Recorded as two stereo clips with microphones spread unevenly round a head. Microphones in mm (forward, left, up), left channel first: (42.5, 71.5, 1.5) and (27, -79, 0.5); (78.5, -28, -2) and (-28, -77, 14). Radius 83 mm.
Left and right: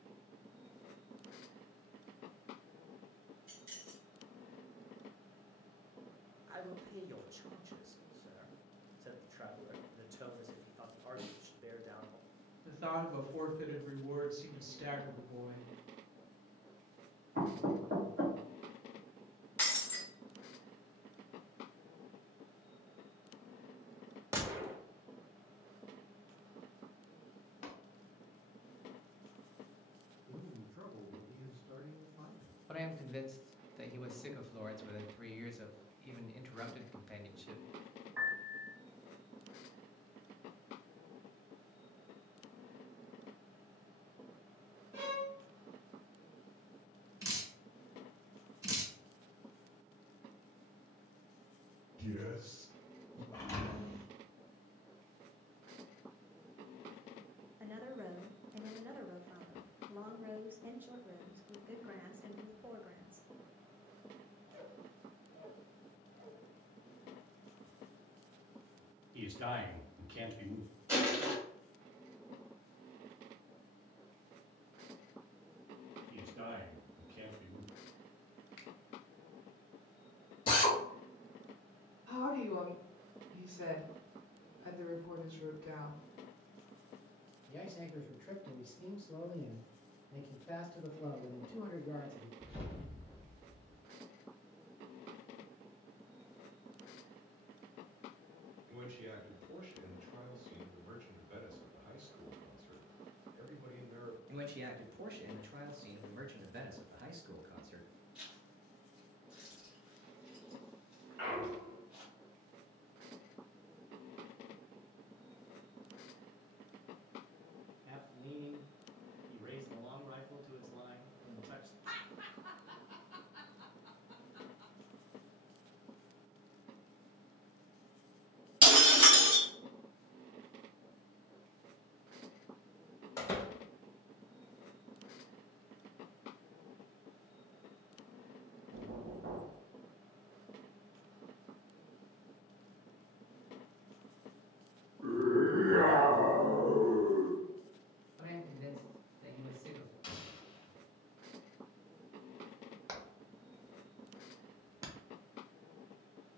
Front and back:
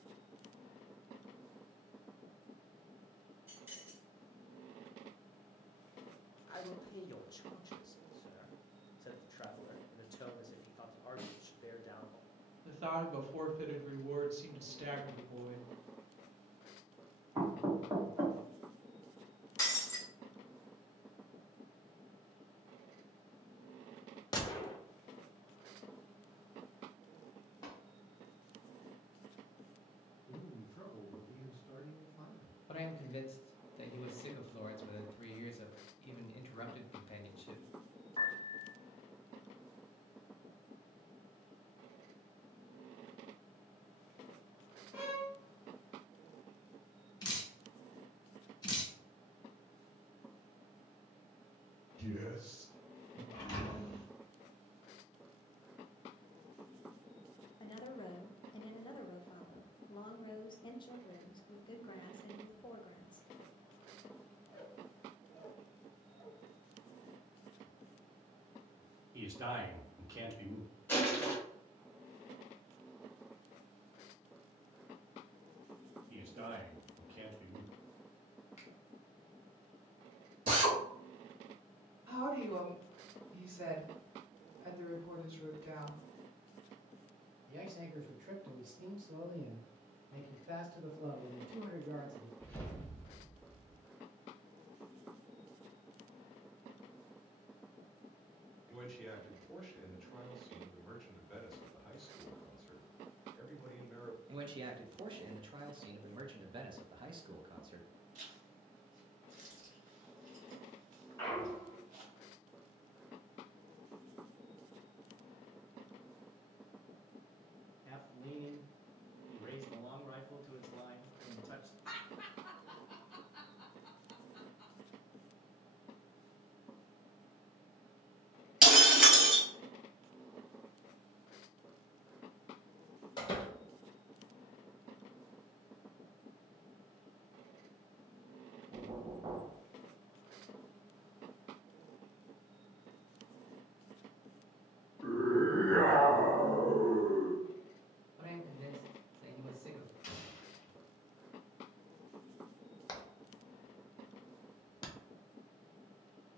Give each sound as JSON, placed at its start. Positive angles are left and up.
{"t": 3.5, "sound": "keys jangling", "azimuth_deg": -90, "distance_m": 0.9}
{"t": 6.5, "sound": "a man speaking", "azimuth_deg": -30, "distance_m": 0.5}
{"t": 11.2, "sound": "a snare drum", "azimuth_deg": -45, "distance_m": 0.6}
{"t": 12.7, "sound": "a woman speaking", "azimuth_deg": -135, "distance_m": 0.8}
{"t": 17.4, "sound": "knocking", "azimuth_deg": -100, "distance_m": 1.2}
{"t": 19.6, "sound": "breaking glass", "azimuth_deg": 35, "distance_m": 0.7}
{"t": 24.3, "sound": "a gunshot", "azimuth_deg": -25, "distance_m": 0.6}
{"t": 27.6, "sound": "tapping", "azimuth_deg": 90, "distance_m": 0.6}
{"t": 30.3, "sound": "a man speaking", "azimuth_deg": -40, "distance_m": 1.4}
{"t": 32.7, "sound": "a man speaking", "azimuth_deg": -5, "distance_m": 0.6}
{"t": 38.2, "sound": "a piano", "azimuth_deg": -20, "distance_m": 0.8}
{"t": 44.9, "sound": "a violin", "azimuth_deg": -100, "distance_m": 1.7}
{"t": 47.2, "sound": "dripping", "azimuth_deg": -30, "distance_m": 0.7}
{"t": 52.0, "sound": "a man speaking", "azimuth_deg": -135, "distance_m": 1.0}
{"t": 53.3, "sound": "a thud", "azimuth_deg": 40, "distance_m": 0.8}
{"t": 57.6, "sound": "a woman speaking", "azimuth_deg": -20, "distance_m": 0.6}
{"t": 64.4, "sound": "a squeak", "azimuth_deg": -40, "distance_m": 1.5}
{"t": 69.1, "sound": "a man speaking", "azimuth_deg": -95, "distance_m": 1.4}
{"t": 70.9, "sound": "crushing", "azimuth_deg": -40, "distance_m": 1.3}
{"t": 76.1, "sound": "a man speaking", "azimuth_deg": -140, "distance_m": 1.0}
{"t": 78.6, "sound": "a finger snap", "azimuth_deg": 75, "distance_m": 0.7}
{"t": 80.5, "sound": "a drill", "azimuth_deg": 145, "distance_m": 0.7}
{"t": 82.1, "sound": "a woman speaking", "azimuth_deg": -90, "distance_m": 1.4}
{"t": 87.5, "sound": "a man speaking", "azimuth_deg": 165, "distance_m": 0.8}
{"t": 92.4, "sound": "a whoosh", "azimuth_deg": -45, "distance_m": 1.3}
{"t": 98.7, "sound": "a man speaking", "azimuth_deg": -65, "distance_m": 1.3}
{"t": 104.3, "sound": "a man speaking", "azimuth_deg": -120, "distance_m": 0.7}
{"t": 108.2, "sound": "a zipper", "azimuth_deg": 180, "distance_m": 0.8}
{"t": 111.2, "sound": "a clunk", "azimuth_deg": -40, "distance_m": 1.4}
{"t": 117.8, "sound": "a man speaking", "azimuth_deg": -40, "distance_m": 1.3}
{"t": 121.8, "sound": "laughter", "azimuth_deg": -60, "distance_m": 1.0}
{"t": 128.6, "sound": "breaking glass", "azimuth_deg": -85, "distance_m": 1.7}
{"t": 133.2, "sound": "a door slam", "azimuth_deg": 35, "distance_m": 0.6}
{"t": 138.7, "sound": "knocking", "azimuth_deg": -105, "distance_m": 0.5}
{"t": 145.0, "sound": "a scream", "azimuth_deg": -45, "distance_m": 1.4}
{"t": 148.2, "sound": "a man speaking", "azimuth_deg": -120, "distance_m": 1.1}
{"t": 150.0, "sound": "an explosion", "azimuth_deg": 30, "distance_m": 0.5}
{"t": 152.9, "sound": "hammering", "azimuth_deg": -30, "distance_m": 0.6}